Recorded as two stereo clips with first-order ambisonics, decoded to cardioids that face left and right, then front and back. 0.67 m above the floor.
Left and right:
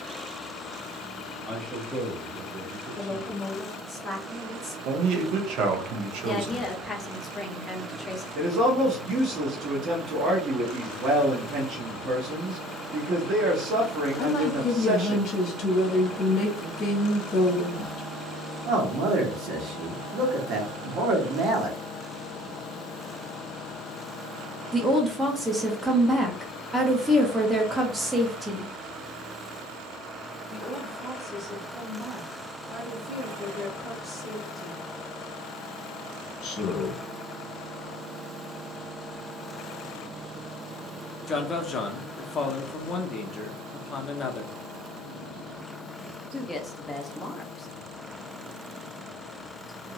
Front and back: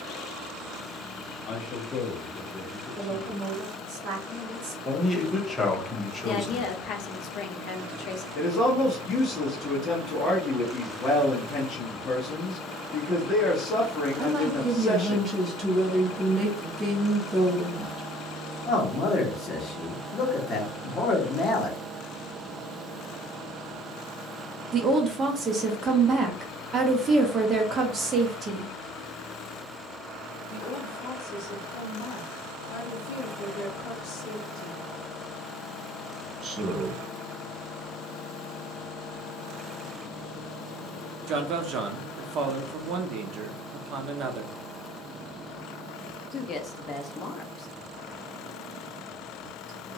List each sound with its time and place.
1.4 s a man speaking: 10° right, 0.8 m; by 3.4 s 90° right, 1.2 m
3.0 s a woman speaking: 170° left, 1.3 m
4.8 s a man speaking: 80° right, 0.9 m
6.2 s a woman speaking: 15° left, 0.7 m
8.3 s a man speaking: 55° right, 1.0 m
14.2 s a woman speaking: 120° left, 1.1 m
18.6 s a man speaking: 55° right, 1.2 m
24.7 s a woman speaking: 160° right, 0.7 m
30.5 s a woman speaking: 15° right, 1.4 m
36.4 s a man speaking: 120° left, 0.7 m
41.3 s a man speaking: 150° left, 0.6 m
46.3 s a woman speaking: 10° left, 0.6 m